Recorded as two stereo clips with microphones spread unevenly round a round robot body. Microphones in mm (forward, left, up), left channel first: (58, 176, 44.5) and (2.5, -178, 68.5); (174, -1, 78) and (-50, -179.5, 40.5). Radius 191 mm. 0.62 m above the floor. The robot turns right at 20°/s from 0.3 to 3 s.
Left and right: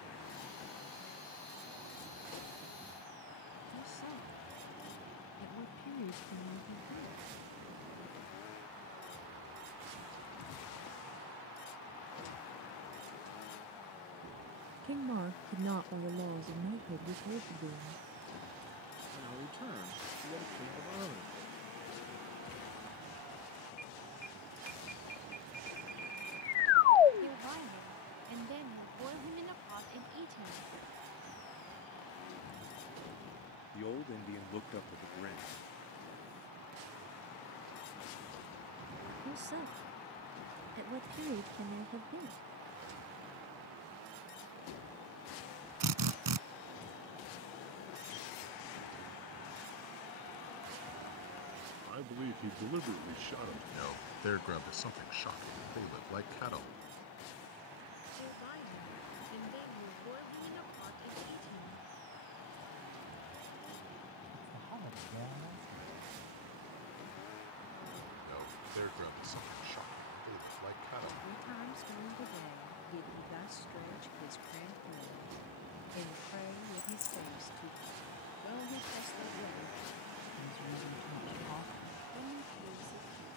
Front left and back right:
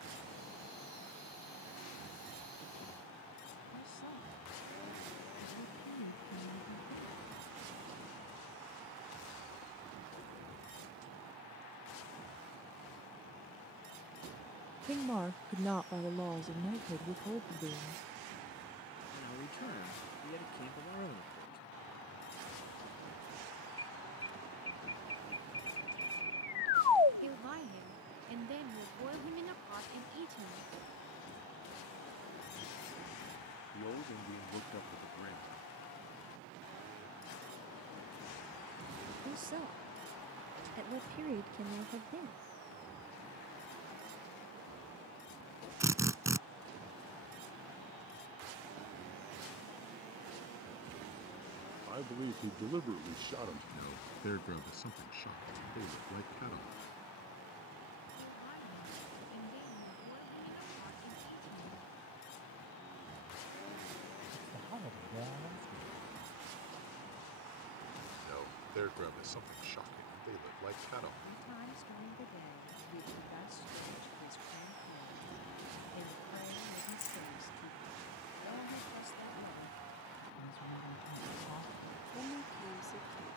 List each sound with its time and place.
3.7 s a woman speaking: 40° left
14.8 s a woman speaking: 65° right
19.1 s a man speaking: 20° right
23.8 s an alarm: 75° left
27.2 s a woman speaking: 130° right
33.7 s a man speaking: 55° left
39.2 s a woman speaking: 145° right
45.8 s a drill: 60° right
51.9 s a man speaking: 95° right
53.7 s a man speaking: 105° left
58.2 s a woman speaking: 70° left
64.3 s a woman speaking: 70° right
68.2 s a man speaking: 130° right
71.2 s a woman speaking: 55° left
76.8 s a dropped coin: 50° left
78.4 s a woman speaking: 25° left
80.2 s a woman speaking: 55° left
82.1 s a woman speaking: 45° right